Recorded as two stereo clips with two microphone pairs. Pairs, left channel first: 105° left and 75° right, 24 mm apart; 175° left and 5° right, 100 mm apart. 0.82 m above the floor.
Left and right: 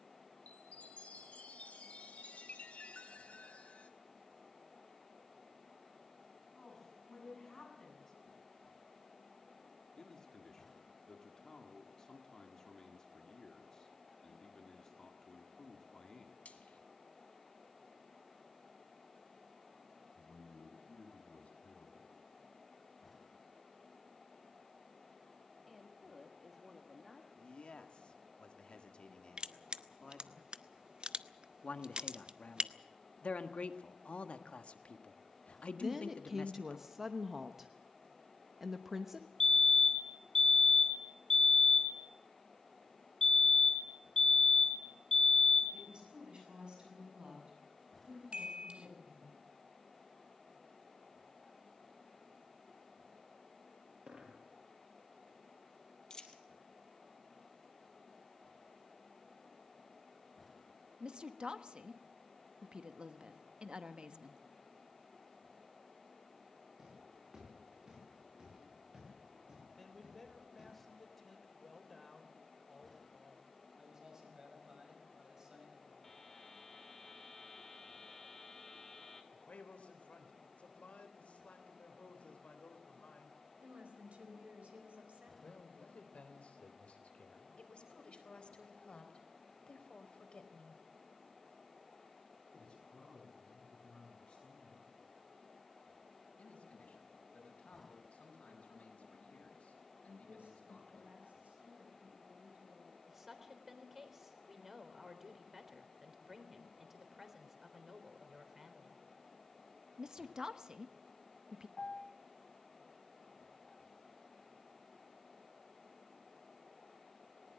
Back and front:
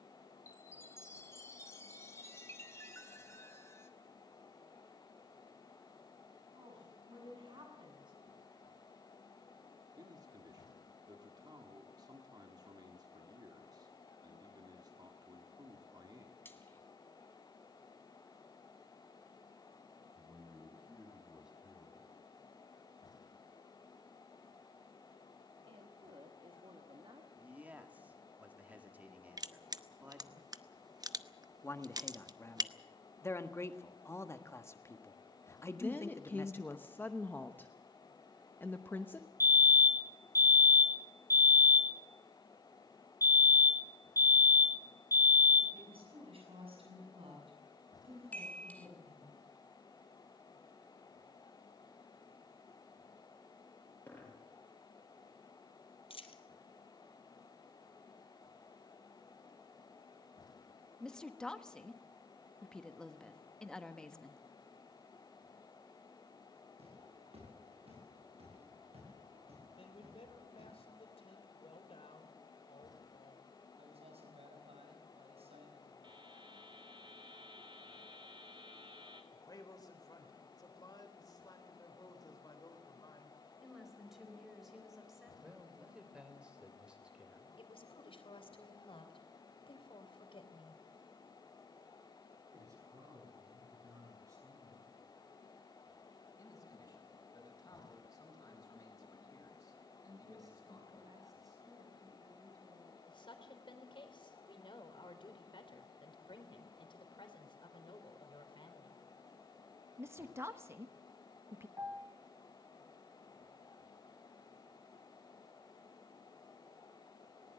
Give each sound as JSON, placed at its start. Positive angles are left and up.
{"t": 0.5, "sound": "a chime", "azimuth_deg": 115, "distance_m": 1.6}
{"t": 6.5, "sound": "a woman speaking", "azimuth_deg": 30, "distance_m": 7.0}
{"t": 10.0, "sound": "a man speaking", "azimuth_deg": 40, "distance_m": 1.9}
{"t": 16.4, "sound": "frying", "azimuth_deg": 105, "distance_m": 2.0}
{"t": 20.1, "sound": "a man speaking", "azimuth_deg": 75, "distance_m": 6.5}
{"t": 25.7, "sound": "a woman speaking", "azimuth_deg": 15, "distance_m": 1.6}
{"t": 27.4, "sound": "a man speaking", "azimuth_deg": 70, "distance_m": 2.0}
{"t": 29.4, "sound": "crushing", "azimuth_deg": -40, "distance_m": 0.7}
{"t": 31.6, "sound": "a man speaking", "azimuth_deg": 115, "distance_m": 1.3}
{"t": 35.8, "sound": "a woman speaking", "azimuth_deg": -140, "distance_m": 1.0}
{"t": 39.4, "sound": "a fire alarm", "azimuth_deg": 50, "distance_m": 2.5}
{"t": 45.7, "sound": "a woman speaking", "azimuth_deg": -25, "distance_m": 6.5}
{"t": 48.3, "sound": "a chime", "azimuth_deg": -115, "distance_m": 2.0}
{"t": 54.1, "sound": "a dropped coin", "azimuth_deg": -115, "distance_m": 6.0}
{"t": 56.1, "sound": "a dropped coin", "azimuth_deg": 160, "distance_m": 1.8}
{"t": 61.0, "sound": "a woman speaking", "azimuth_deg": -105, "distance_m": 1.2}
{"t": 66.8, "sound": "footsteps", "azimuth_deg": -15, "distance_m": 10.0}
{"t": 69.8, "sound": "a man speaking", "azimuth_deg": -175, "distance_m": 3.5}
{"t": 73.8, "sound": "a man speaking", "azimuth_deg": -10, "distance_m": 5.5}
{"t": 76.0, "sound": "a buzzer", "azimuth_deg": 30, "distance_m": 2.5}
{"t": 79.3, "sound": "a man speaking", "azimuth_deg": 125, "distance_m": 3.5}
{"t": 83.6, "sound": "a woman speaking", "azimuth_deg": -95, "distance_m": 4.5}
{"t": 85.4, "sound": "a man speaking", "azimuth_deg": 75, "distance_m": 3.0}
{"t": 87.6, "sound": "a woman speaking", "azimuth_deg": 145, "distance_m": 3.0}
{"t": 92.5, "sound": "a man speaking", "azimuth_deg": 45, "distance_m": 8.5}
{"t": 96.4, "sound": "a man speaking", "azimuth_deg": 120, "distance_m": 5.0}
{"t": 100.0, "sound": "a woman speaking", "azimuth_deg": -55, "distance_m": 5.5}
{"t": 103.1, "sound": "a woman speaking", "azimuth_deg": -150, "distance_m": 3.5}
{"t": 110.0, "sound": "a woman speaking", "azimuth_deg": -45, "distance_m": 1.1}
{"t": 111.8, "sound": "a piano", "azimuth_deg": 55, "distance_m": 2.0}